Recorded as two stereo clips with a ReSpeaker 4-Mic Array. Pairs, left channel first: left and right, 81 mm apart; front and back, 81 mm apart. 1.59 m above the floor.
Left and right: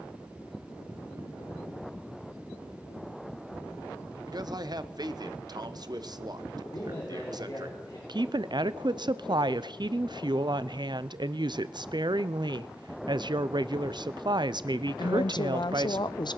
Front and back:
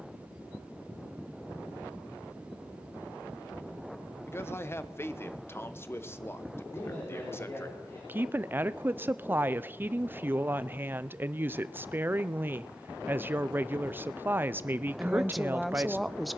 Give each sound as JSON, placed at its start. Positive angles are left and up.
{"t": 4.3, "sound": "a man speaking", "azimuth_deg": -60, "distance_m": 0.9}
{"t": 6.7, "sound": "a man speaking", "azimuth_deg": 45, "distance_m": 4.5}
{"t": 8.1, "sound": "a woman speaking", "azimuth_deg": -115, "distance_m": 0.6}
{"t": 15.0, "sound": "a woman speaking", "azimuth_deg": 90, "distance_m": 0.6}